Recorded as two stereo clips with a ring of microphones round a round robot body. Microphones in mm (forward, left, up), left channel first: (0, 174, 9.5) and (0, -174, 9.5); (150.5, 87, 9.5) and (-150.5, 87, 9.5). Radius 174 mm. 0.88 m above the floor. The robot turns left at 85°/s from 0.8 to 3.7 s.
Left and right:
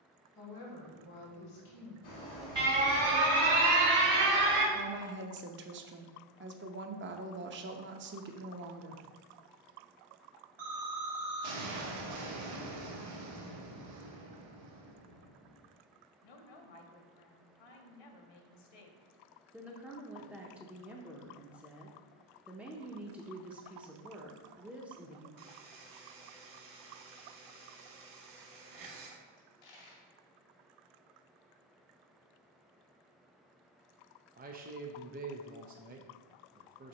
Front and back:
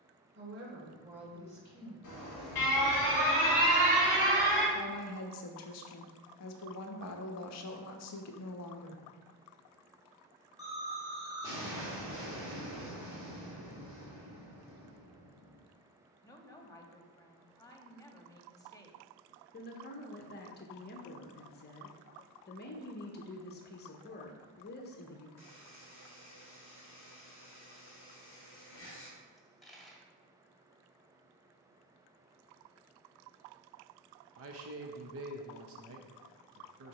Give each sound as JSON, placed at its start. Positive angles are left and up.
{"t": 0.3, "sound": "a woman speaking", "azimuth_deg": 130, "distance_m": 3.0}
{"t": 2.0, "sound": "an alarm", "azimuth_deg": 30, "distance_m": 3.0}
{"t": 4.7, "sound": "a woman speaking", "azimuth_deg": -35, "distance_m": 0.7}
{"t": 10.6, "sound": "an explosion", "azimuth_deg": -100, "distance_m": 1.8}
{"t": 16.2, "sound": "a woman speaking", "azimuth_deg": 80, "distance_m": 1.3}
{"t": 19.5, "sound": "a woman speaking", "azimuth_deg": -5, "distance_m": 0.8}
{"t": 25.4, "sound": "a buzzer", "azimuth_deg": -85, "distance_m": 3.0}
{"t": 29.4, "sound": "a dropped coin", "azimuth_deg": 90, "distance_m": 1.7}
{"t": 34.4, "sound": "a man speaking", "azimuth_deg": -150, "distance_m": 0.6}